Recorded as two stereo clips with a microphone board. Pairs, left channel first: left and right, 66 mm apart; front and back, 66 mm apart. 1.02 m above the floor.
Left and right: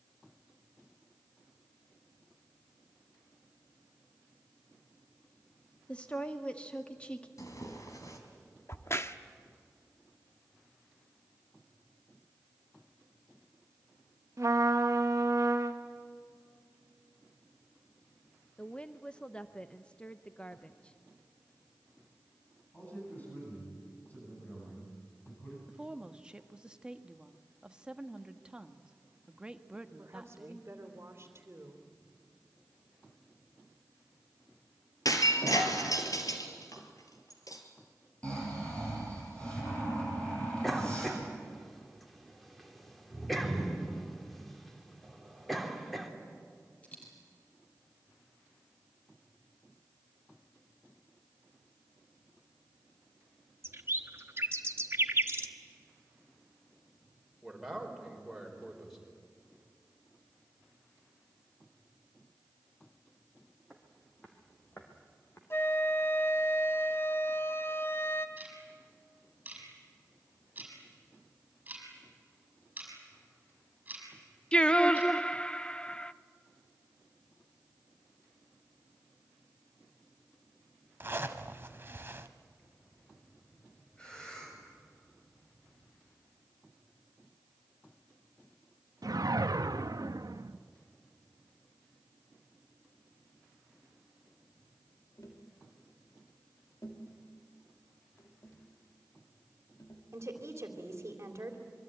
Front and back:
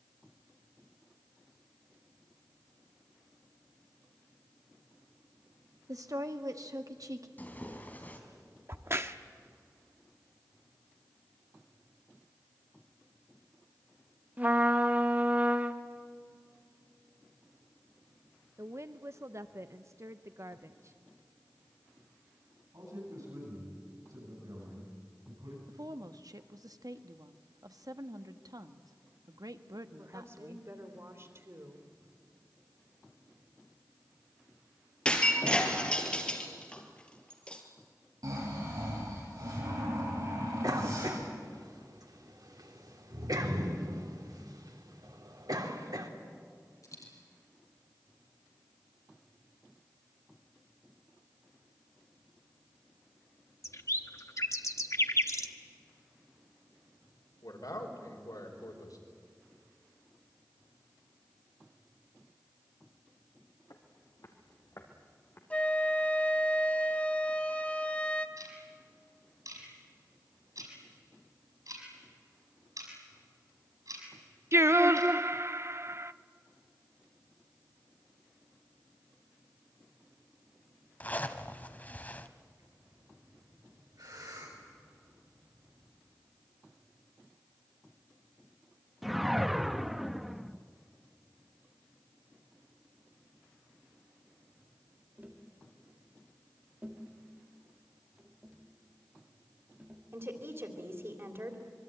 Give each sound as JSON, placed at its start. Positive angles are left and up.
{"t": 5.9, "sound": "a woman speaking", "azimuth_deg": 160, "distance_m": 1.9}
{"t": 7.4, "sound": "tearing paper", "azimuth_deg": 60, "distance_m": 3.5}
{"t": 8.7, "sound": "a crack", "azimuth_deg": 135, "distance_m": 0.9}
{"t": 14.4, "sound": "a trumpet", "azimuth_deg": -120, "distance_m": 1.4}
{"t": 18.6, "sound": "a woman speaking", "azimuth_deg": 160, "distance_m": 0.7}
{"t": 22.7, "sound": "a man speaking", "azimuth_deg": 155, "distance_m": 9.5}
{"t": 25.7, "sound": "a woman speaking", "azimuth_deg": -165, "distance_m": 1.2}
{"t": 30.0, "sound": "a woman speaking", "azimuth_deg": -135, "distance_m": 3.0}
{"t": 35.0, "sound": "breaking glass", "azimuth_deg": 70, "distance_m": 3.0}
{"t": 38.2, "sound": "snoring", "azimuth_deg": 165, "distance_m": 10.0}
{"t": 40.6, "sound": "a cough", "azimuth_deg": 180, "distance_m": 3.0}
{"t": 46.8, "sound": "a dropped coin", "azimuth_deg": 20, "distance_m": 5.0}
{"t": 53.6, "sound": "a bird", "azimuth_deg": -40, "distance_m": 1.2}
{"t": 57.4, "sound": "a man speaking", "azimuth_deg": 0, "distance_m": 5.0}
{"t": 63.7, "sound": "footsteps", "azimuth_deg": 5, "distance_m": 3.0}
{"t": 65.5, "sound": "a flute", "azimuth_deg": 60, "distance_m": 1.2}
{"t": 68.4, "sound": "ticking", "azimuth_deg": -155, "distance_m": 6.0}
{"t": 74.5, "sound": "singing", "azimuth_deg": 160, "distance_m": 0.5}
{"t": 81.0, "sound": "a zipper", "azimuth_deg": -50, "distance_m": 1.2}
{"t": 82.6, "sound": "breathing", "azimuth_deg": 165, "distance_m": 7.0}
{"t": 89.0, "sound": "a whoosh", "azimuth_deg": -90, "distance_m": 0.7}
{"t": 95.2, "sound": "tapping", "azimuth_deg": 120, "distance_m": 3.0}
{"t": 100.1, "sound": "a woman speaking", "azimuth_deg": -130, "distance_m": 3.0}